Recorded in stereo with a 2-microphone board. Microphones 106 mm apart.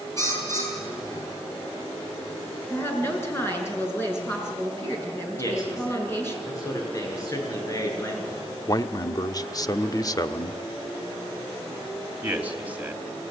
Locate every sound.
0.2 s a bird: 25° left (ahead or behind), 8.5 m
2.7 s a woman speaking: 20° left (ahead or behind), 6 m
5.4 s a man speaking: 30° left (ahead or behind), 8.5 m
8.7 s a man speaking: 35° left (ahead or behind), 0.9 m
12.2 s a man speaking: 15° right (ahead or behind), 2.5 m